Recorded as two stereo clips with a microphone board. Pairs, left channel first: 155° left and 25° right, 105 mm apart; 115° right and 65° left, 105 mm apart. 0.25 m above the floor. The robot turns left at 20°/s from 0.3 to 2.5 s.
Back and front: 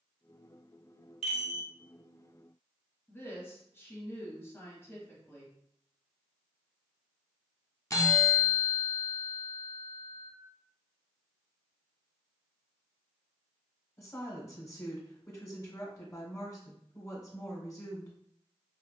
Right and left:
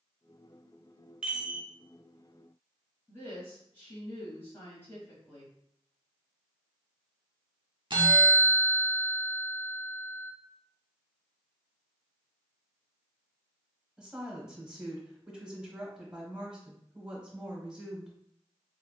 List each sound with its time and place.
1.2 s a chime: 150° left, 0.8 m; by 1.6 s 140° left, 0.8 m
3.1 s a woman speaking: 160° right, 1.4 m
7.9 s a bell: 105° left, 0.5 m
14.0 s a woman speaking: 140° left, 1.2 m